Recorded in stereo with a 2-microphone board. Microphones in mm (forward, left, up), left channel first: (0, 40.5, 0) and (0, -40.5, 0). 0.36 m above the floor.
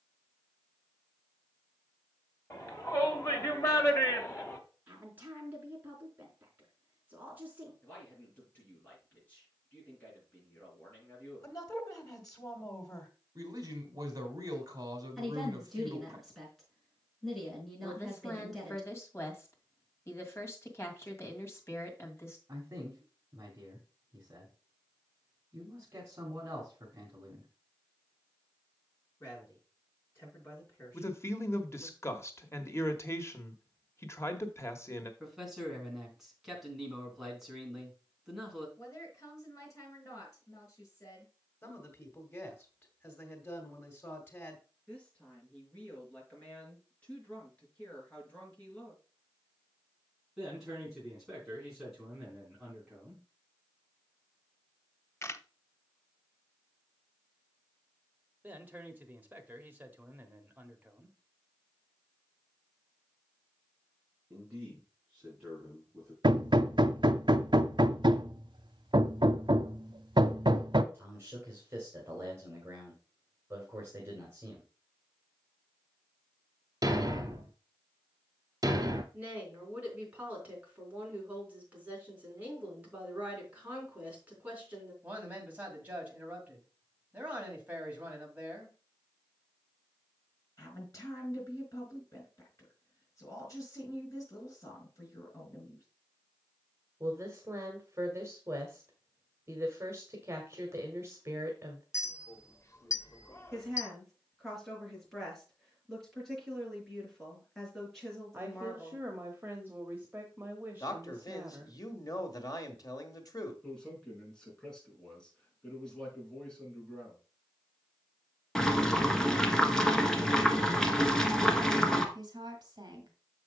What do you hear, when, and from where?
2.5 s a shout: 35° left (ahead or behind), 3 m; by 4.6 s 30° left (ahead or behind), 1.6 m
4.9 s a woman speaking: 25° right (ahead or behind), 3.5 m
7.8 s a man speaking: 20° left (ahead or behind), 5.5 m
11.4 s a woman speaking: 40° left (ahead or behind), 1.8 m
13.3 s a man speaking: 45° right (ahead or behind), 2.5 m
15.2 s a woman speaking: centre (ahead or behind), 5 m
17.8 s a woman speaking: 30° left (ahead or behind), 2 m
22.5 s a man speaking: 30° right (ahead or behind), 3 m
29.2 s a man speaking: 30° left (ahead or behind), 4.5 m
30.9 s a man speaking: 35° left (ahead or behind), 1.1 m
35.2 s a man speaking: 5° right (ahead or behind), 3 m
38.8 s a woman speaking: 35° left (ahead or behind), 4.5 m
41.6 s a man speaking: 25° left (ahead or behind), 1.6 m
44.9 s a woman speaking: 15° left (ahead or behind), 4.5 m
50.4 s a man speaking: 5° right (ahead or behind), 4 m
55.2 s a camera shutter: 35° left (ahead or behind), 0.5 m
58.4 s a man speaking: 20° right (ahead or behind), 1.3 m
64.3 s a man speaking: 10° right (ahead or behind), 3.5 m
66.2 s hammering: 70° right (ahead or behind), 0.5 m
70.9 s a man speaking: 30° right (ahead or behind), 2 m
76.8 s a thud: 45° right (ahead or behind), 1.0 m
79.1 s a woman speaking: 20° right (ahead or behind), 4 m
85.0 s a man speaking: 20° right (ahead or behind), 2.5 m
90.6 s a woman speaking: 40° left (ahead or behind), 4.5 m
97.0 s a woman speaking: 35° right (ahead or behind), 1.5 m
101.9 s a clink: 35° left (ahead or behind), 0.8 m
103.5 s a woman speaking: 5° left (ahead or behind), 5.5 m
108.3 s a woman speaking: 25° right (ahead or behind), 1.2 m
110.8 s a man speaking: 45° left (ahead or behind), 1.6 m
113.6 s a man speaking: 10° left (ahead or behind), 5 m
118.5 s boiling: 5° left (ahead or behind), 1.1 m
122.2 s a woman speaking: 55° right (ahead or behind), 3 m